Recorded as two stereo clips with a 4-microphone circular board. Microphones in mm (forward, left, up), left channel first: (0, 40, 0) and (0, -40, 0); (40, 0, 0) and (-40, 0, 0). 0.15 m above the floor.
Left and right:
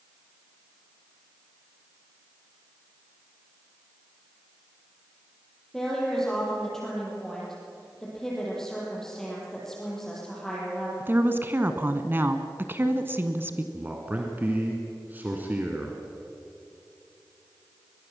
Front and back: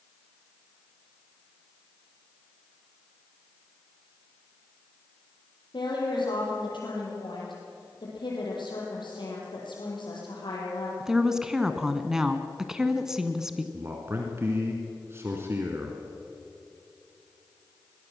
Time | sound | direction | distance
5.7 | a woman speaking | 5° left | 5.5 m
11.0 | a woman speaking | 100° right | 1.4 m
13.7 | a man speaking | 140° right | 2 m